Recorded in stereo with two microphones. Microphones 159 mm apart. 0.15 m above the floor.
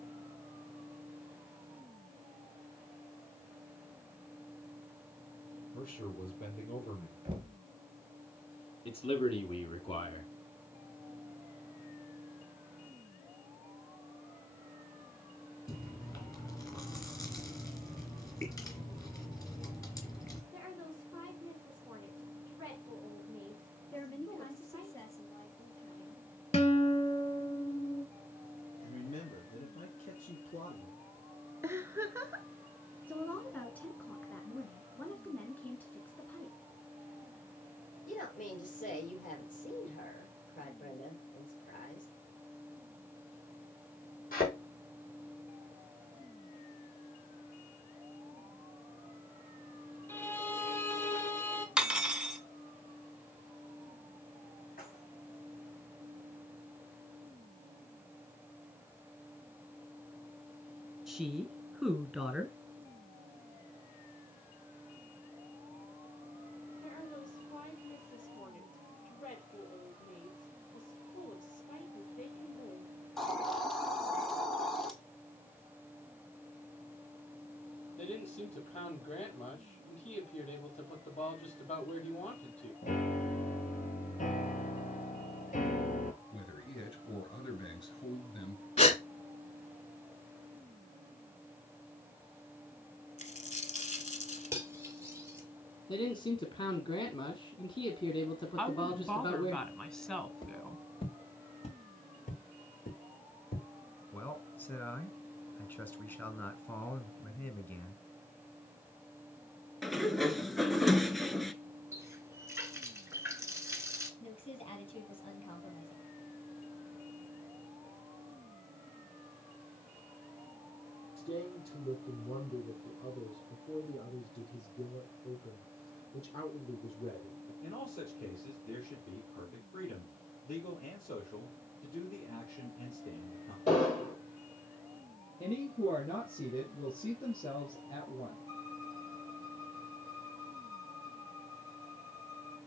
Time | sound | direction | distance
5.7 | a man speaking | 60° left (ahead or behind) | 5 m
7.2 | knocking | 30° right (ahead or behind) | 1.6 m
8.8 | a man speaking | 40° left (ahead or behind) | 1.7 m
15.7 | chewing | 20° left (ahead or behind) | 2 m
20.5 | a woman speaking | 10° right (ahead or behind) | 2.0 m
23.9 | a woman speaking | 20° left (ahead or behind) | 3 m
26.5 | a guitar | 40° left (ahead or behind) | 0.8 m
28.8 | a man speaking | 50° left (ahead or behind) | 2 m
31.6 | a giggle | 15° right (ahead or behind) | 0.9 m
33.1 | a woman speaking | 10° left (ahead or behind) | 1.5 m
38.1 | a woman speaking | 55° left (ahead or behind) | 4.5 m
44.3 | a thud | 65° left (ahead or behind) | 3.5 m
50.1 | a violin | 15° left (ahead or behind) | 0.8 m
51.8 | cutlery clinking | 5° right (ahead or behind) | 0.8 m
54.8 | keys jangling | 60° left (ahead or behind) | 5 m
61.1 | a woman speaking | 5° right (ahead or behind) | 1.3 m
66.8 | a woman speaking | 55° left (ahead or behind) | 4.5 m
73.2 | a hiss | centre (ahead or behind) | 1.3 m
78.0 | a man speaking | 45° left (ahead or behind) | 5 m
82.8 | a piano | 55° left (ahead or behind) | 1.5 m
86.3 | a man speaking | 30° left (ahead or behind) | 2.5 m
88.8 | a gasp | 45° left (ahead or behind) | 0.8 m
93.2 | a dropped coin | 50° left (ahead or behind) | 0.8 m
94.5 | cutlery clinking | 15° right (ahead or behind) | 2 m
95.9 | a man speaking | 30° left (ahead or behind) | 1.2 m
98.6 | a woman speaking | 5° left (ahead or behind) | 1.3 m
100.4 | footsteps | 25° left (ahead or behind) | 3 m
104.1 | a man speaking | 10° left (ahead or behind) | 1.2 m
109.8 | a sliding door | centre (ahead or behind) | 0.6 m
111.9 | a running tap | 20° right (ahead or behind) | 1.1 m
114.2 | a woman speaking | 35° left (ahead or behind) | 3.5 m
121.2 | a man speaking | 35° left (ahead or behind) | 5 m
127.6 | a man speaking | 55° left (ahead or behind) | 4.5 m
133.7 | an explosion | 55° left (ahead or behind) | 4.5 m
135.4 | a woman speaking | 30° left (ahead or behind) | 4 m
138.5 | a violin | 40° left (ahead or behind) | 4 m